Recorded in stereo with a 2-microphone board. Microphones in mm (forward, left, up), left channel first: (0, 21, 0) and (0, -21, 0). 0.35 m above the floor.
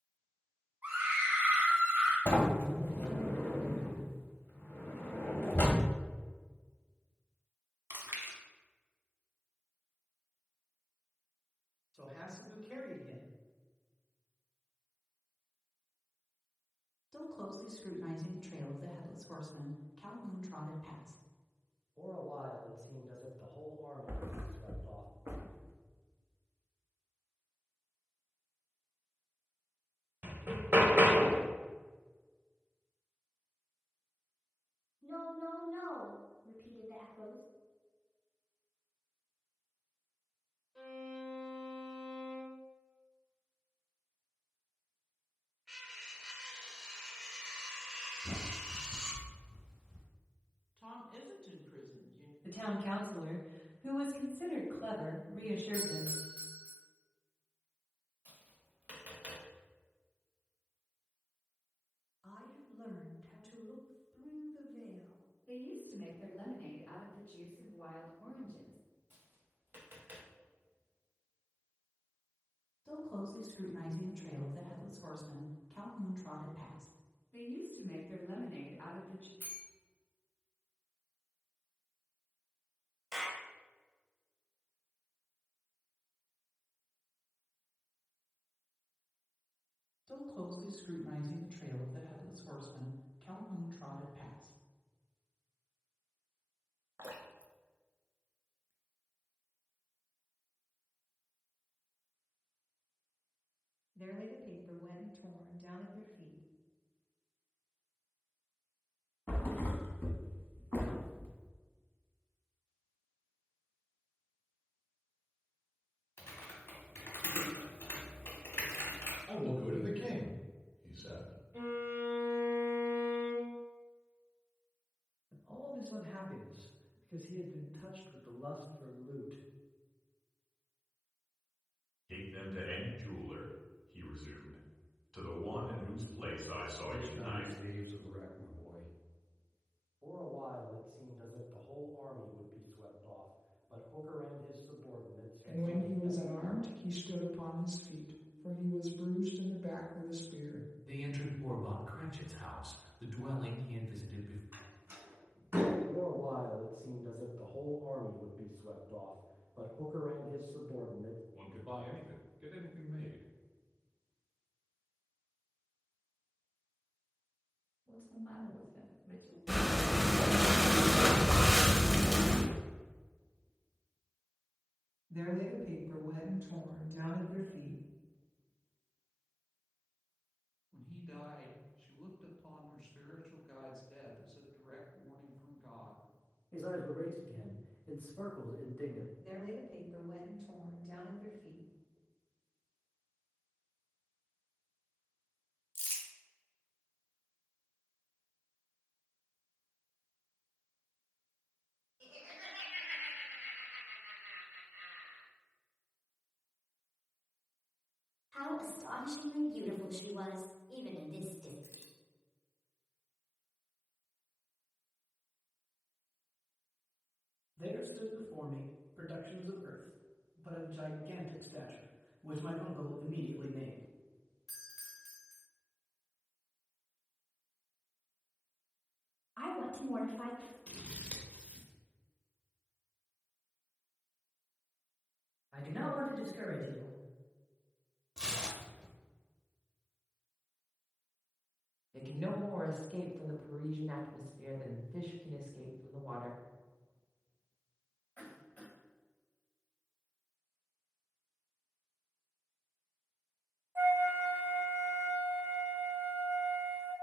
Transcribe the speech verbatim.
So Hassebu carried him. Still closely scrutinizing the trail of the headless horseman, Calhoun trotted past. For a while, it seemed as if the whole army was swept off. No, no, no, repeated the echoes. The town councilor, who was considered clever, reassured them. I have learned how to look through the veil. They used to make their lemonade out of the juice of wild oranges. Still closely scrutinizing the trail of the headless horseman, Calhoun trotted past. They used to make their lemonade out of the juice. Still closely scrutinizing the trail of the headless horseman, Calhoun trotted past. There lay the paper wet and torn down at their feet. I will go to the king, he said. And all this unhappiness because he had been touched with the lust for loot. Take them to any jeweler, he resumed, to the one in whose place I saw you tonight. Leaves of wreck, my boy. For a while it seemed as if the whole army would be swept off, but Hooker and his subordinates... And when he was unarmed, he stood upon his feet, for he was bruised in the back with a spear. They entered Warbot Cratchit's house, the dwelling he had visited before. For a while it seemed as if the whole army would be swept off, but Hooker and his subordinates... One could buy anything, get anything made. What's the matter with him, Mitchell? There lay the paper wet and torn down at their feet. When he died, she looked upon her spiritual guide's death as a direct warning from God. His eyes were raised to him, and sparkled indignant. There lay the paper wet and torn down at their feet. How astonishingly beautiful she was, even in this state. There stood before me productions of earth, but of gigantic stature, which my uncle immediately named. I want to mortify... I do not want to discourage you. They can no more escape from the Parisian atmosphere than fish can escape from the water.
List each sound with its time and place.
0.8 s a scream: 35° right (ahead or behind), 1.6 m
2.2 s a sliding door: 55° left (ahead or behind), 0.7 m
7.9 s chewing: 70° right (ahead or behind), 0.9 m
11.9 s a man speaking: 15° right (ahead or behind), 0.9 m
17.1 s a woman speaking: 15° left (ahead or behind), 0.9 m
22.0 s a man speaking: 20° left (ahead or behind), 1.5 m
24.1 s a thud: 65° right (ahead or behind), 1.0 m
30.2 s hammering: 45° right (ahead or behind), 0.5 m
35.0 s a woman speaking: 35° right (ahead or behind), 1.7 m
40.8 s a violin: 5° right (ahead or behind), 1.2 m
45.7 s cutlery clinking: 10° right (ahead or behind), 0.9 m
48.2 s a bird: 15° left (ahead or behind), 1.7 m
50.8 s a woman speaking: 20° left (ahead or behind), 0.9 m
52.4 s a woman speaking: 45° left (ahead or behind), 1.6 m
55.7 s a doorbell: 30° left (ahead or behind), 1.6 m
58.2 s tapping: 40° right (ahead or behind), 1.0 m
62.2 s a woman speaking: 10° left (ahead or behind), 1.5 m
65.5 s a woman speaking: 40° left (ahead or behind), 1.5 m
69.1 s tapping: 55° right (ahead or behind), 1.1 m
72.8 s a woman speaking: 20° left (ahead or behind), 1.4 m
77.3 s a woman speaking: 45° left (ahead or behind), 1.9 m
79.4 s a bell: 50° left (ahead or behind), 1.0 m
83.1 s a clap: 10° right (ahead or behind), 1.1 m
90.1 s a woman speaking: 25° left (ahead or behind), 1.5 m
97.0 s dripping: 80° right, 0.7 m
104.0 s a woman speaking: 25° right (ahead or behind), 0.9 m
109.3 s a thud: 50° left (ahead or behind), 0.8 m
116.2 s typing on a keyboard: 75° left (ahead or behind), 0.9 m
119.3 s a man speaking: 20° right (ahead or behind), 1.3 m
121.5 s a violin: 50° right (ahead or behind), 1.1 m
125.3 s a man speaking: 25° right (ahead or behind), 1.0 m
132.1 s a man speaking: 15° right (ahead or behind), 1.7 m
136.9 s a man speaking: 35° left (ahead or behind), 2.0 m
140.0 s a man speaking: 35° right (ahead or behind), 1.8 m
145.5 s a woman speaking: 15° right (ahead or behind), 0.8 m
150.9 s a man speaking: centre (ahead or behind), 1.2 m
154.5 s a door slam: 65° right (ahead or behind), 1.9 m
155.9 s a man speaking: 30° right (ahead or behind), 1.1 m
161.3 s a man speaking: 25° right (ahead or behind), 1.2 m
167.9 s a woman speaking: 45° left (ahead or behind), 1.6 m
169.5 s breathing: 5° right (ahead or behind), 0.6 m
175.1 s a woman speaking: 65° right (ahead or behind), 1.8 m
180.7 s a woman speaking: 10° left (ahead or behind), 0.8 m
186.5 s a man speaking: 45° left (ahead or behind), 1.2 m
189.2 s a woman speaking: 15° right (ahead or behind), 1.6 m
195.8 s crumpling: 50° left (ahead or behind), 0.9 m
202.0 s laughter: 50° right (ahead or behind), 2.0 m
208.3 s a woman speaking: 10° left (ahead or behind), 1.5 m
211.6 s a dropped coin: 70° right (ahead or behind), 0.7 m
217.6 s a man speaking: 50° right (ahead or behind), 1.7 m
224.5 s a doorbell: centre (ahead or behind), 1.3 m
229.4 s a woman speaking: 25° left (ahead or behind), 1.0 m
230.7 s scissors: 30° left (ahead or behind), 0.7 m
235.5 s a man speaking: 30° right (ahead or behind), 1.1 m
238.2 s tearing paper: 15° right (ahead or behind), 0.6 m
241.9 s a woman speaking: 20° right (ahead or behind), 0.8 m
248.2 s a cough: 45° left (ahead or behind), 1.9 m
253.8 s a flute: 55° right (ahead or behind), 0.9 m